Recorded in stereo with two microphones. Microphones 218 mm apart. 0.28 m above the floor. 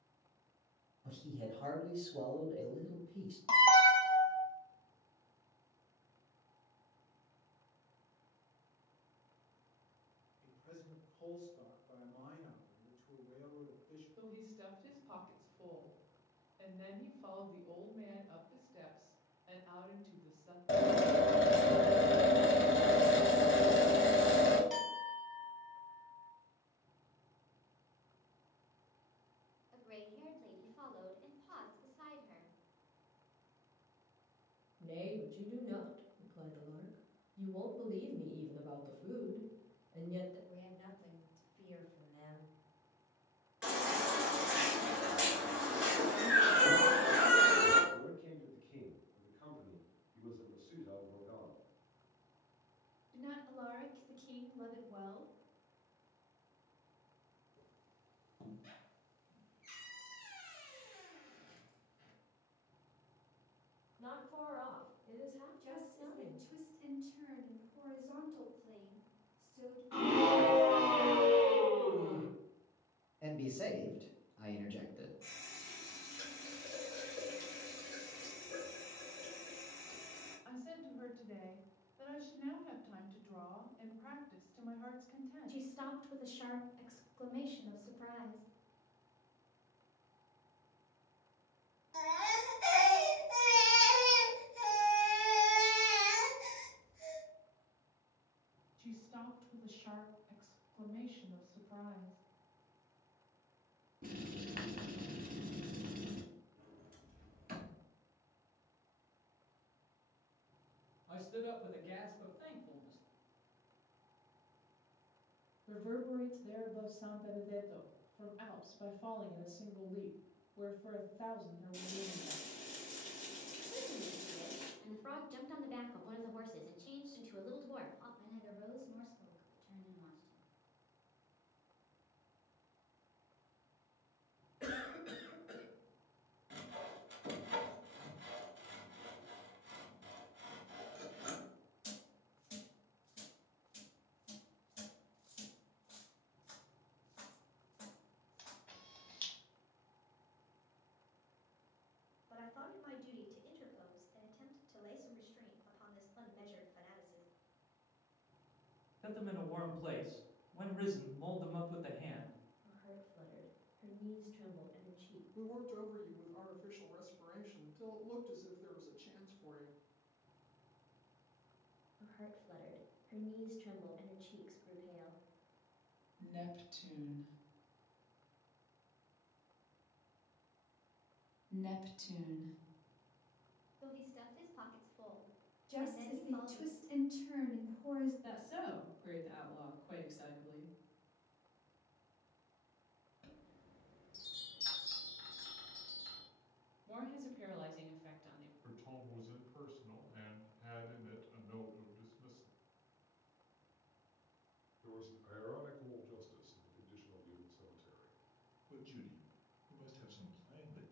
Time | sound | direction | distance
1.0 | a man speaking | 35° right (ahead or behind) | 1.8 m
3.5 | an alarm | 20° left (ahead or behind) | 0.8 m
10.4 | a man speaking | 35° left (ahead or behind) | 1.2 m
14.2 | a woman speaking | 20° right (ahead or behind) | 1.0 m
20.7 | a drill | 65° left (ahead or behind) | 0.7 m
24.7 | a clink | centre (ahead or behind) | 2.0 m
29.7 | a woman speaking | centre (ahead or behind) | 1.0 m
34.8 | a woman speaking | 15° right (ahead or behind) | 1.1 m
40.5 | a woman speaking | 25° left (ahead or behind) | 1.0 m
43.6 | a baby crying | 5° right (ahead or behind) | 1.8 m
47.9 | a man speaking | 40° left (ahead or behind) | 1.7 m
53.1 | a woman speaking | 20° right (ahead or behind) | 0.9 m
57.6 | a squeak | 40° left (ahead or behind) | 1.1 m
64.0 | a woman speaking | 5° left (ahead or behind) | 1.2 m
65.6 | a woman speaking | 25° right (ahead or behind) | 1.6 m
69.9 | a scream | 15° right (ahead or behind) | 1.1 m
73.2 | a man speaking | 10° left (ahead or behind) | 1.0 m
75.2 | a running tap | 15° left (ahead or behind) | 1.8 m
80.5 | a woman speaking | 10° left (ahead or behind) | 1.1 m
85.5 | a woman speaking | 15° left (ahead or behind) | 1.4 m
91.9 | a baby crying | 65° left (ahead or behind) | 1.5 m
98.8 | a woman speaking | 25° right (ahead or behind) | 1.5 m
104.0 | writing | 40° right (ahead or behind) | 0.6 m
106.6 | a sliding door | 40° right (ahead or behind) | 1.3 m
111.1 | a man speaking | 45° right (ahead or behind) | 1.6 m
115.7 | a woman speaking | 25° left (ahead or behind) | 1.3 m
121.7 | frying | 35° left (ahead or behind) | 1.6 m
123.7 | a woman speaking | 5° left (ahead or behind) | 1.1 m
128.2 | a woman speaking | 35° left (ahead or behind) | 1.3 m
134.6 | a cough | 5° right (ahead or behind) | 1.1 m
136.5 | sawing | 60° right (ahead or behind) | 0.6 m
141.8 | a dropped coin | 75° left (ahead or behind) | 1.8 m
148.4 | a camera shutter | 5° left (ahead or behind) | 0.9 m
152.3 | a woman speaking | 15° left (ahead or behind) | 1.0 m
159.0 | a man speaking | 20° left (ahead or behind) | 1.6 m
162.6 | a woman speaking | 5° right (ahead or behind) | 1.4 m
165.3 | a woman speaking | 10° left (ahead or behind) | 1.5 m
172.0 | a woman speaking | 5° left (ahead or behind) | 1.3 m
176.2 | a woman speaking | 25° right (ahead or behind) | 1.5 m
181.5 | a woman speaking | 20° left (ahead or behind) | 1.8 m
183.8 | a woman speaking | 10° left (ahead or behind) | 0.9 m
185.7 | a woman speaking | 20° left (ahead or behind) | 1.3 m
188.2 | a woman speaking | 30° left (ahead or behind) | 1.9 m
193.2 | a chime | 45° left (ahead or behind) | 1.2 m
196.9 | a woman speaking | 30° right (ahead or behind) | 1.0 m
198.6 | a man speaking | 10° right (ahead or behind) | 1.7 m
204.8 | a man speaking | 40° left (ahead or behind) | 2.0 m
208.7 | a man speaking | 40° right (ahead or behind) | 1.6 m